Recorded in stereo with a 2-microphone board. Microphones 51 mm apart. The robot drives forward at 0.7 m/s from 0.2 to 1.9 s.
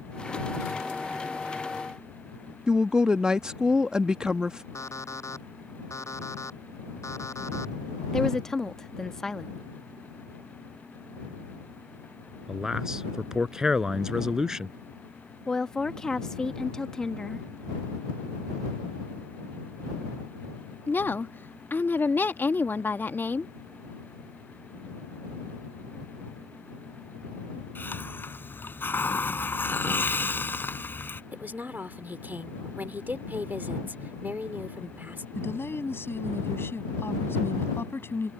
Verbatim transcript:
You will go to night school and become ref- There was a tumult, then silence. Alas, for poor Caroline's resolution. Boil four calves' feet until tender. No, I never met anyone by that name. It was not often he came. When he did pay visits, Mary knew from past. The delay in the sailing of your ship offers me an opportunity.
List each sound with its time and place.
2.7 s a woman speaking: 15° right (ahead or behind)
4.8 s an alarm clock: 85° left
8.1 s a woman speaking: 10° left (ahead or behind)
12.5 s a man speaking: 10° right (ahead or behind)
15.5 s a woman speaking: 15° left (ahead or behind)
20.9 s a woman speaking: 45° left (ahead or behind)
27.8 s a hiss: 45° left (ahead or behind)
31.3 s a woman speaking: 40° right (ahead or behind)
35.4 s a woman speaking: 50° left (ahead or behind)